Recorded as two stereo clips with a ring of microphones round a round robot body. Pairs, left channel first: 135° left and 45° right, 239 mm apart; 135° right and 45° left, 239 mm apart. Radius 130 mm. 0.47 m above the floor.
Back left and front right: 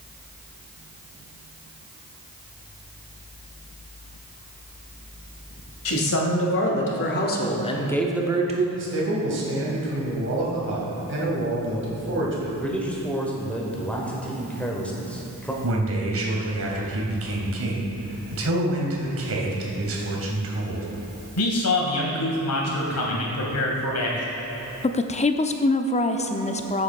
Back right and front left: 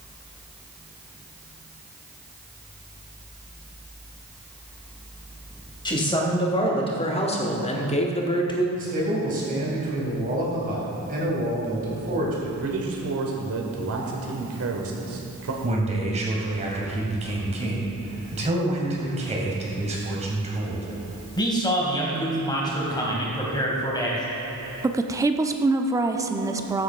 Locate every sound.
5.8 s a man speaking: 155° left, 3 m; by 8.7 s 70° right, 1.3 m
8.8 s a man speaking: 10° right, 3 m
12.6 s a man speaking: 50° left, 1.8 m
15.6 s a man speaking: 20° right, 2.5 m
21.4 s a man speaking: 150° left, 2.5 m
24.8 s a woman speaking: 110° left, 0.7 m